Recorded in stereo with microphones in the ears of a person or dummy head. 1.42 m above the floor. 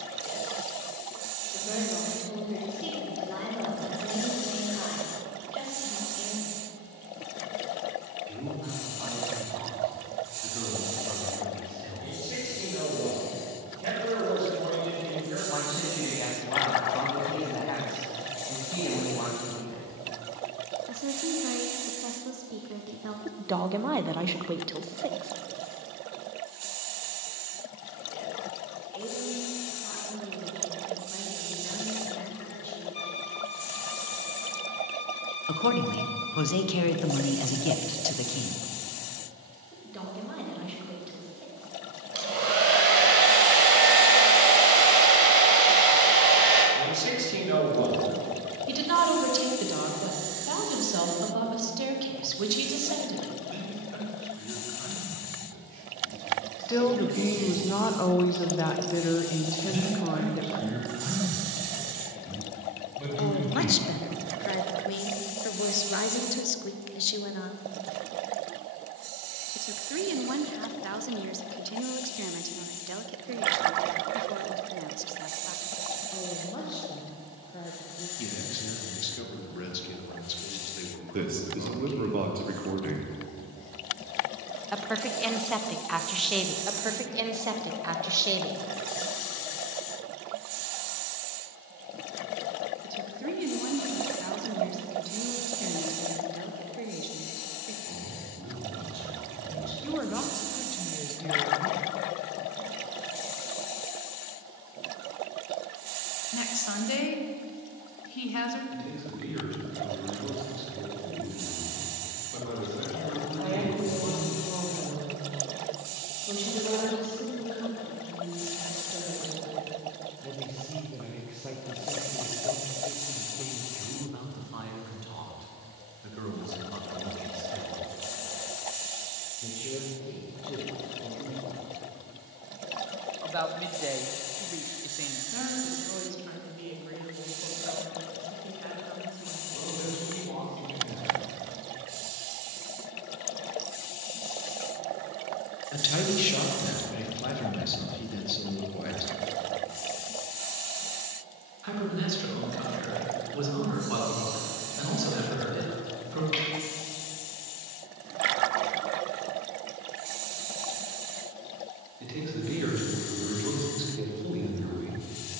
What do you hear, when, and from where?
1.5 s a woman speaking: 5° right (ahead or behind), 4.5 m
8.3 s a man speaking: 20° right (ahead or behind), 2 m
12.0 s a man speaking: 25° right (ahead or behind), 4 m
15.5 s a man speaking: 20° left (ahead or behind), 1.6 m
20.9 s a woman speaking: 70° right (ahead or behind), 0.8 m
23.2 s a woman speaking: 20° right (ahead or behind), 0.6 m
28.9 s a woman speaking: 10° left (ahead or behind), 2.5 m
32.9 s a violin: 35° left (ahead or behind), 0.7 m
35.5 s a man speaking: 75° left (ahead or behind), 0.7 m
39.7 s a woman speaking: 5° right (ahead or behind), 2.5 m
42.1 s a hair dryer: 60° right (ahead or behind), 2.5 m
46.8 s a man speaking: 80° right, 2 m
48.7 s a woman speaking: 85° right, 1.6 m
53.4 s a man speaking: 80° right, 2.0 m
56.6 s a woman speaking: 20° left (ahead or behind), 0.8 m
59.6 s a man speaking: 5° right (ahead or behind), 2.5 m
63.2 s a woman speaking: 60° left (ahead or behind), 0.8 m
69.5 s a woman speaking: 65° right (ahead or behind), 0.7 m
76.1 s a woman speaking: 25° left (ahead or behind), 1.0 m
78.2 s a man speaking: 65° left (ahead or behind), 1.4 m
81.1 s a man speaking: 40° right (ahead or behind), 1.1 m
84.7 s a woman speaking: 5° left (ahead or behind), 0.5 m
86.7 s a woman speaking: 20° right (ahead or behind), 0.7 m
92.8 s a woman speaking: 50° right (ahead or behind), 1.0 m
97.8 s a man speaking: 75° right (ahead or behind), 4.5 m
99.8 s a woman speaking: 5° left (ahead or behind), 1.0 m
106.3 s a woman speaking: 80° left, 1.0 m
108.7 s a man speaking: 65° right (ahead or behind), 3.5 m
113.4 s a woman speaking: 25° right (ahead or behind), 2 m
120.2 s a man speaking: 5° right (ahead or behind), 1.0 m
123.8 s a man speaking: 60° right (ahead or behind), 1.4 m
129.4 s a man speaking: 30° left (ahead or behind), 1.7 m
133.2 s a man speaking: 15° right (ahead or behind), 0.6 m
135.3 s a woman speaking: 85° right, 1.8 m
139.5 s a woman speaking: 40° left (ahead or behind), 4.5 m
145.7 s a man speaking: 50° left (ahead or behind), 1.5 m
151.6 s a man speaking: 80° right, 2.5 m
156.3 s a snare drum: 25° left (ahead or behind), 1.3 m
162.0 s a man speaking: 50° right (ahead or behind), 2.5 m